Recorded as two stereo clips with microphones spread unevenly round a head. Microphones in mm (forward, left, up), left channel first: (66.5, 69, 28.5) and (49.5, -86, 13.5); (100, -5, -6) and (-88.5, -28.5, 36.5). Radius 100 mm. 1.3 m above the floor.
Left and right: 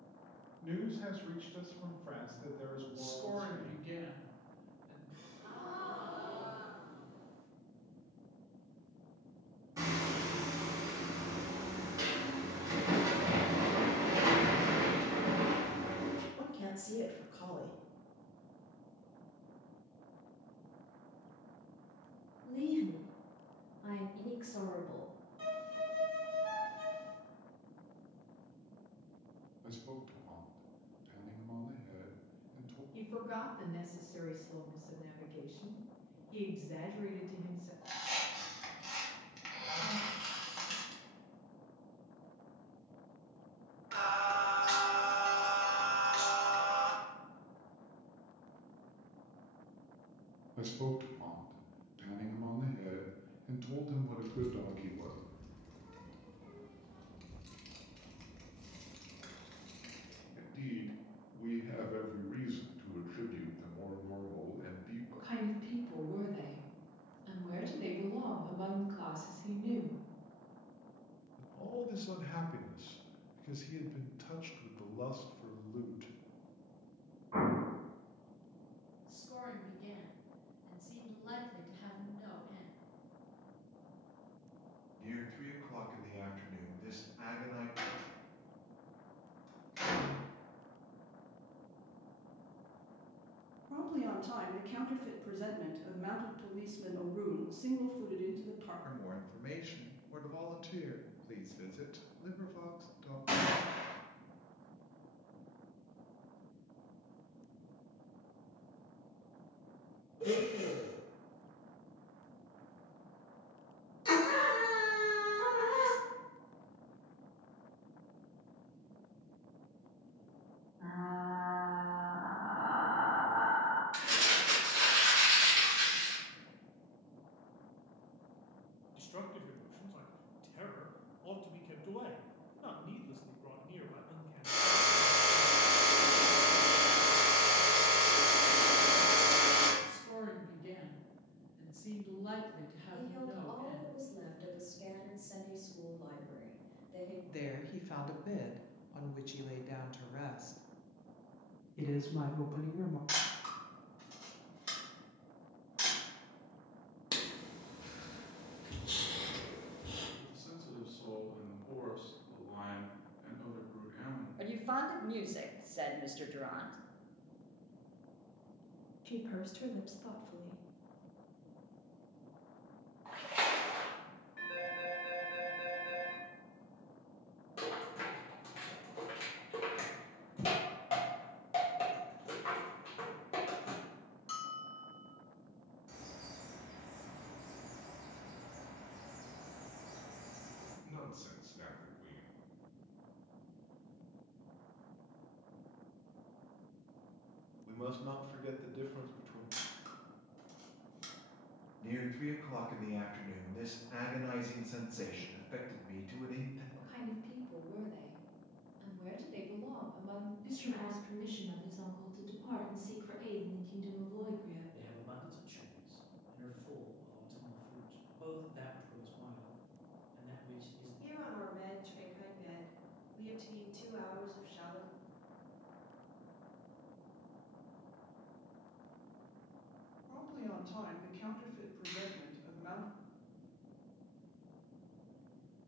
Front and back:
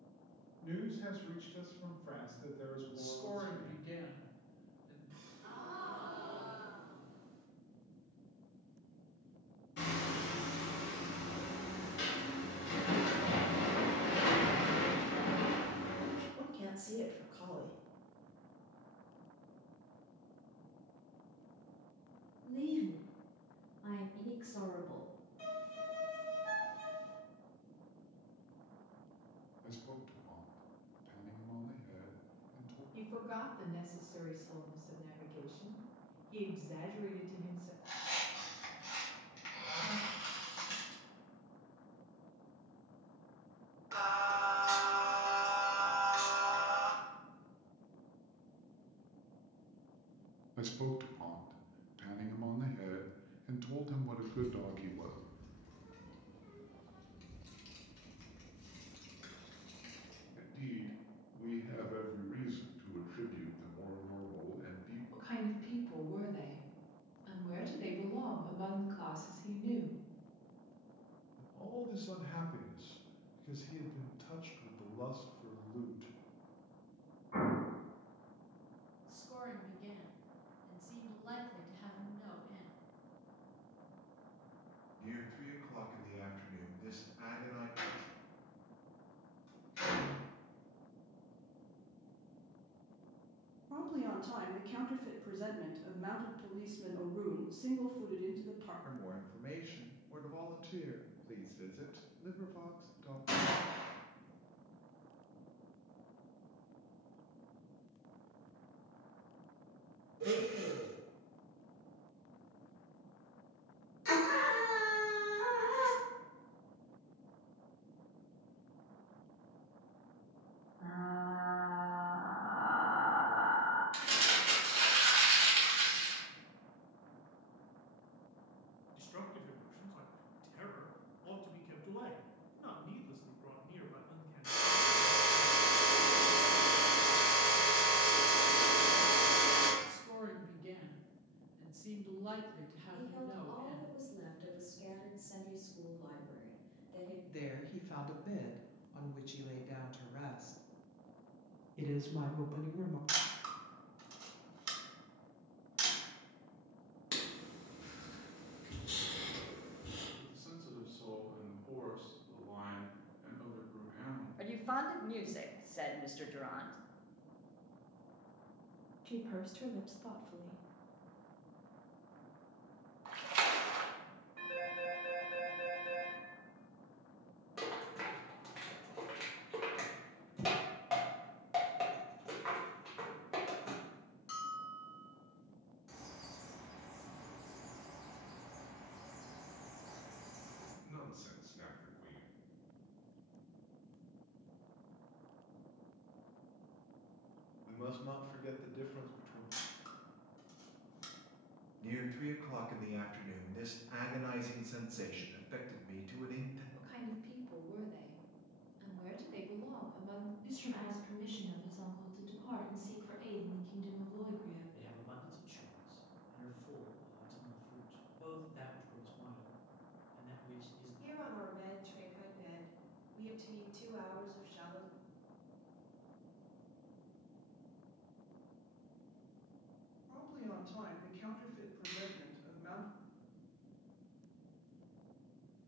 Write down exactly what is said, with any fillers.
News has reached us from France that there is war on Scoring Spain. again. And Oh, can't see it for collie. Leave me. I am inexorable. I spoke to Pont, patting him on the head, and told He forgot the necessary slowness of navigation. He exaggerated to himself. I spoke to Pont, patting him on the head, and told him what a good dog he was. Indeed, we have every reason to attribute the more normal and deep. What kind of people were they? And where did they belong among the classes he knew? All this unhappiness because he had been touched with the lust for loot. Scoring began, and seemed likely to have no end. Near three o'clock in the afternoon, this agonized... Promptly on time, the counterfeit presentment of mounted policeman O'Roon single-footed into the park. For more information or to volunteer, please visit LibriVox dot com. Destructive emotions like terror ought to be kept away, not needlessly brought near by uncanny. Scoring began, and seemed likely to have no end. He held all that was left of the scattered Sunday school library that had... There he found a bed on which he lay down to rest. It is my opening remark. With the sensitive soul and the horse, the lion, and other brute animals. Are you fond of music? Said Mister Durant. She pursed her lips thoughtfully. Nonsense, snapped the Queen. We must not forget the difference between... Near three o'clock in the afternoon, this agonizing sensation affected me to an intense... What kind of people were they? And where did they belong among... Mister asked permission of his uncle to depart and seek for aid in the kingdom of Loegria. They have abundance of trees, and are full of autumnal fruit, both that which grows wild, and that which is... Here on our red trachyte bed, we obtain two hours of shallow... Promptly on time, the counterfeit presentment of Mount...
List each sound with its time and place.
0.6 s a man speaking: 15° right, 1.3 m
2.9 s a woman speaking: 60° right, 1.1 m
5.1 s a gasp: 155° right, 0.7 m
9.8 s hammering: 25° right, 0.9 m
16.4 s a woman speaking: 115° left, 1.4 m
22.5 s a woman speaking: 55° left, 0.6 m
25.4 s a violin: 40° right, 1.0 m
29.6 s a man speaking: 35° right, 0.8 m
32.9 s a woman speaking: 120° left, 1.4 m
37.8 s a squeak: 5° right, 1.3 m
43.9 s singing: 95° right, 0.7 m
50.6 s a man speaking: 145° right, 0.5 m
54.2 s a child speaking: straight ahead, 1.1 m
60.3 s a man speaking: 50° left, 0.9 m
65.1 s a woman speaking: 45° right, 1.8 m
71.4 s a man speaking: 55° left, 0.5 m
77.3 s an explosion: 45° right, 1.2 m
79.1 s a woman speaking: 95° left, 1.3 m
85.0 s a man speaking: straight ahead, 1.7 m
87.8 s a door slam: 5° right, 1.5 m
93.7 s a woman speaking: 100° right, 0.5 m
98.8 s a woman speaking: 85° left, 0.6 m
103.3 s a gunshot: 15° right, 1.9 m
110.2 s a blender: 145° left, 0.7 m
114.0 s a scream: 20° left, 1.3 m
120.8 s frying: 5° right, 1.9 m
123.9 s crumpling: 140° right, 1.1 m
129.0 s a man speaking: 30° left, 0.7 m
134.4 s a drill: 35° left, 1.3 m
139.8 s a woman speaking: 130° left, 0.8 m
142.9 s a woman speaking: 15° left, 1.8 m
147.3 s a woman speaking: 55° left, 0.5 m
151.8 s a woman speaking: 130° left, 0.7 m
153.1 s a camera shutter: 175° right, 1.1 m
157.1 s writing: 20° left, 0.9 m
160.2 s a man speaking: 105° left, 1.1 m
164.4 s a woman speaking: 60° right, 0.5 m
169.1 s a woman speaking: 100° left, 0.5 m
173.1 s a splash: 175° right, 0.5 m
174.4 s a phone ringing: 130° left, 1.2 m
177.6 s a rattle: 115° left, 0.7 m
184.3 s a bell: 30° left, 0.5 m
185.9 s a bird: 100° right, 0.8 m
190.8 s a man speaking: 30° left, 1.3 m
197.7 s a man speaking: 40° right, 0.7 m
199.5 s a camera shutter: 70° right, 0.9 m
201.8 s a man speaking: 170° left, 0.7 m
206.7 s a woman speaking: 135° right, 0.8 m
210.4 s a woman speaking: 15° left, 2.0 m
214.7 s a man speaking: 45° right, 1.3 m
221.0 s a woman speaking: 130° left, 1.3 m
230.1 s a woman speaking: 20° left, 1.5 m
231.8 s a finger snap: 160° right, 1.1 m